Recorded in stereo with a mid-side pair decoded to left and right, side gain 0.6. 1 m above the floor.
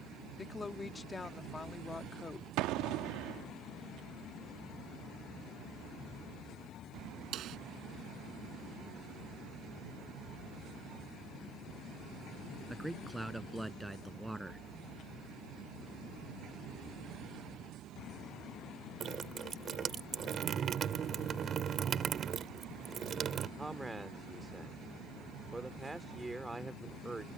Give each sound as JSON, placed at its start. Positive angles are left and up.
{"t": 0.4, "sound": "a woman speaking", "azimuth_deg": 25}
{"t": 2.6, "sound": "an explosion", "azimuth_deg": -70}
{"t": 7.3, "sound": "a snare drum", "azimuth_deg": -55}
{"t": 12.7, "sound": "a man speaking", "azimuth_deg": -5}
{"t": 19.0, "sound": "dripping", "azimuth_deg": -40}
{"t": 23.6, "sound": "a man speaking", "azimuth_deg": -10}